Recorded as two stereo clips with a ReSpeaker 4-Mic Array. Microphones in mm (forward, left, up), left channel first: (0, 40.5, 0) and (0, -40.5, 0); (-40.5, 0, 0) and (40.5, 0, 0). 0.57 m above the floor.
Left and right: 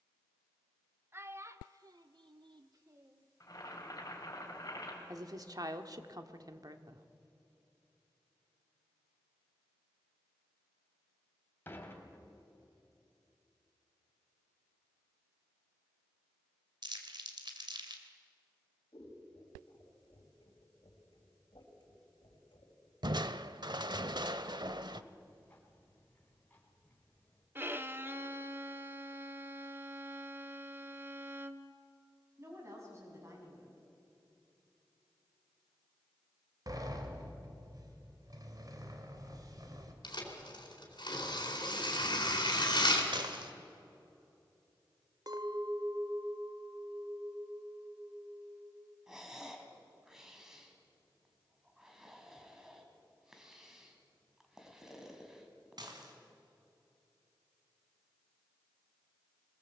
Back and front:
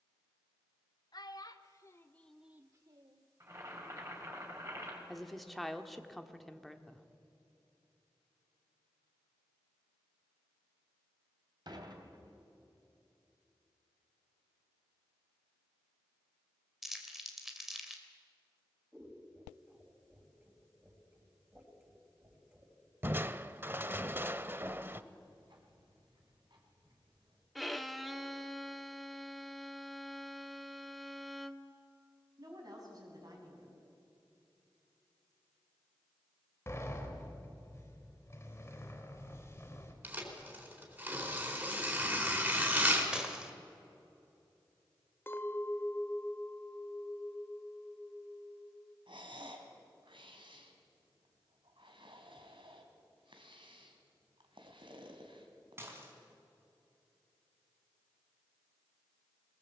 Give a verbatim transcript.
As if his child should comfort him, Bertha. No one else was in the dining room.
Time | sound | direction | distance
1.1 | a child speaking | 150° right | 1.4 m
3.4 | boiling | 50° left | 4 m
5.1 | a woman speaking | 90° right | 1.3 m
11.7 | dishes clattering | 30° left | 2.5 m
16.8 | crumpling | 85° right | 2.5 m
18.9 | scissors | 70° left | 3 m
23.0 | crushing | 65° right | 0.7 m
25.1 | ticking | 25° left | 4 m
27.6 | a violin | 90° right | 0.9 m
32.4 | a woman speaking | 40° right | 5.5 m
36.7 | a sliding door | 125° right | 2.5 m
40.0 | tearing paper | 65° left | 4 m
43.1 | dishes clattering | 80° right | 1.6 m
45.3 | a clink | 120° right | 1.2 m
49.1 | breathing | 5° right | 2.5 m
55.8 | dishes clattering | 60° right | 3.5 m